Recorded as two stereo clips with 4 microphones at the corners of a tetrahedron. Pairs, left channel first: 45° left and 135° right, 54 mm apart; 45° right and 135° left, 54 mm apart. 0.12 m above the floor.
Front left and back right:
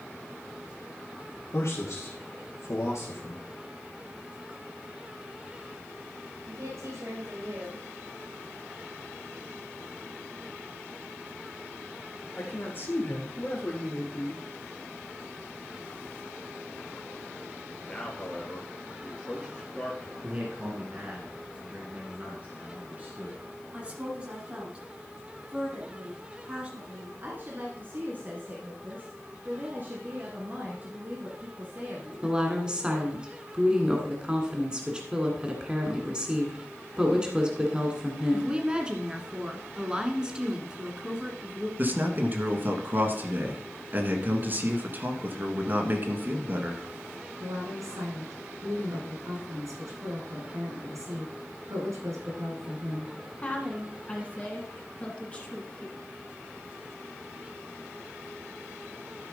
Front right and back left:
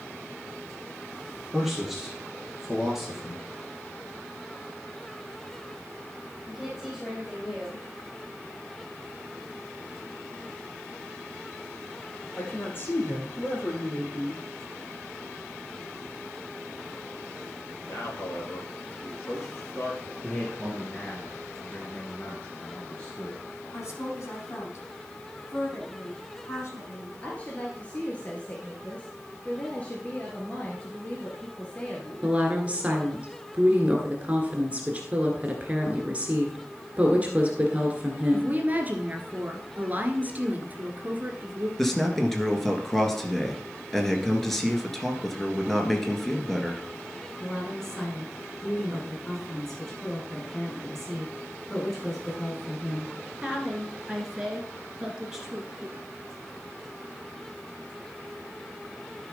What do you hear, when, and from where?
1.5 s a man speaking: 50° left, 3 m
6.5 s a woman speaking: 125° right, 4 m
12.4 s a man speaking: straight ahead, 2.5 m
17.9 s a man speaking: 25° right, 3.5 m
20.2 s a man speaking: 95° right, 2 m
23.7 s a woman speaking: 70° right, 5 m
27.2 s a woman speaking: 100° right, 1.6 m
32.2 s a woman speaking: 165° left, 1.8 m
38.3 s a woman speaking: 160° left, 1.5 m
41.8 s a man speaking: 130° right, 1.7 m
47.4 s a woman speaking: 125° right, 6.5 m
53.4 s a woman speaking: 65° left, 1.8 m